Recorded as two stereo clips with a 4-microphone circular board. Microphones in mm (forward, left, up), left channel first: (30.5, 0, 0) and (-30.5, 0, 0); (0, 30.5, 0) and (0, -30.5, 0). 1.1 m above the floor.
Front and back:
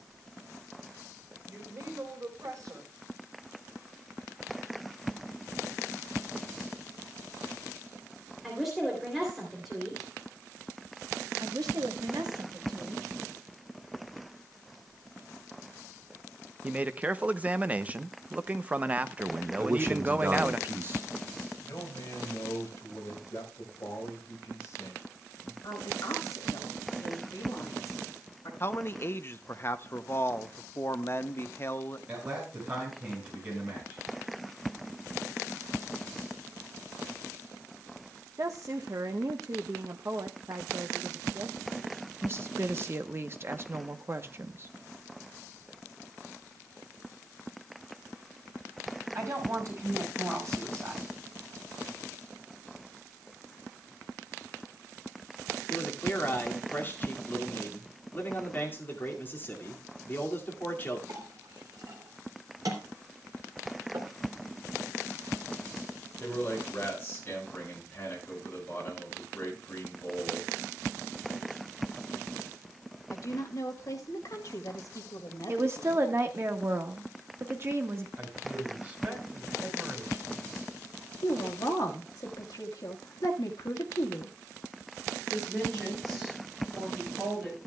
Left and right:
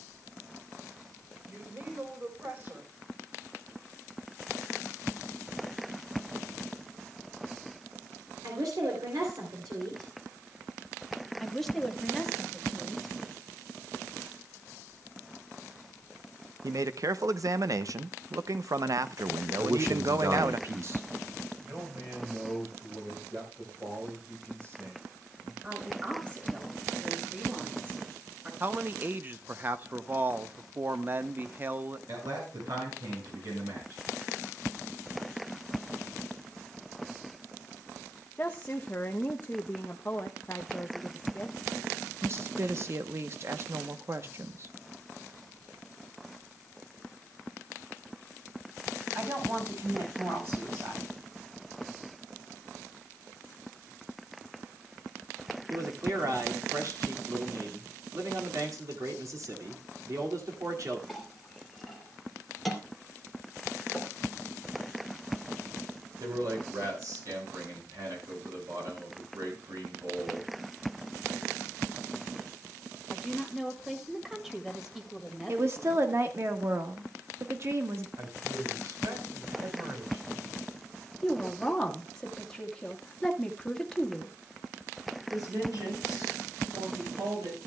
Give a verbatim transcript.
You needle the presser. I wish they would bring us something to eat. I wish they would bring us something to eat. He made a careful examination, looking from an after window and even going out a piece. No man knows to what a depth of folly he can sink. On an opposite note, there three lines. How many ages perhaps revolved before men beheld? At last the time came to begin the match. Just suit her, and you too, being a poet, cried Josie with a stick. Missus Bittacy, at least, asked no more questions. I don't want to commit moral suicide. She was a clear-eyed, fresh-cheeked little maiden, living on the banks of the great Mississippi, the oldest of four children. They were like rats scampering in panic over the bottom of a great green bowl. I do not know a place in the country that is equal to Netherfield. It was still a nightmare world, but the dream was... I feel respect and admiration. You are wrong, said Petruchio. Let me prove it to you. His vengeance, for he called it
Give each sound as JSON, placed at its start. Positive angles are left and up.
{"t": 1.4, "sound": "a woman speaking", "azimuth_deg": -145, "distance_m": 4.0}
{"t": 8.4, "sound": "a woman speaking", "azimuth_deg": -90, "distance_m": 3.0}
{"t": 11.4, "sound": "a woman speaking", "azimuth_deg": 175, "distance_m": 1.5}
{"t": 16.6, "sound": "a man speaking", "azimuth_deg": -115, "distance_m": 0.5}
{"t": 19.6, "sound": "a man speaking", "azimuth_deg": -130, "distance_m": 1.3}
{"t": 21.6, "sound": "a man speaking", "azimuth_deg": -45, "distance_m": 4.5}
{"t": 25.6, "sound": "a woman speaking", "azimuth_deg": -30, "distance_m": 6.5}
{"t": 28.6, "sound": "a man speaking", "azimuth_deg": -40, "distance_m": 0.6}
{"t": 32.1, "sound": "a man speaking", "azimuth_deg": -110, "distance_m": 5.5}
{"t": 38.4, "sound": "a woman speaking", "azimuth_deg": 150, "distance_m": 0.7}
{"t": 42.2, "sound": "a woman speaking", "azimuth_deg": -135, "distance_m": 0.9}
{"t": 49.1, "sound": "a woman speaking", "azimuth_deg": -135, "distance_m": 5.5}
{"t": 55.7, "sound": "a man speaking", "azimuth_deg": -60, "distance_m": 2.0}
{"t": 61.1, "sound": "a clink", "azimuth_deg": 180, "distance_m": 2.5}
{"t": 66.2, "sound": "a man speaking", "azimuth_deg": -60, "distance_m": 6.0}
{"t": 73.1, "sound": "a woman speaking", "azimuth_deg": -10, "distance_m": 1.9}
{"t": 75.5, "sound": "a woman speaking", "azimuth_deg": -135, "distance_m": 1.5}
{"t": 78.2, "sound": "a man speaking", "azimuth_deg": -115, "distance_m": 4.0}
{"t": 81.2, "sound": "a woman speaking", "azimuth_deg": 5, "distance_m": 1.7}
{"t": 85.3, "sound": "a woman speaking", "azimuth_deg": -90, "distance_m": 7.5}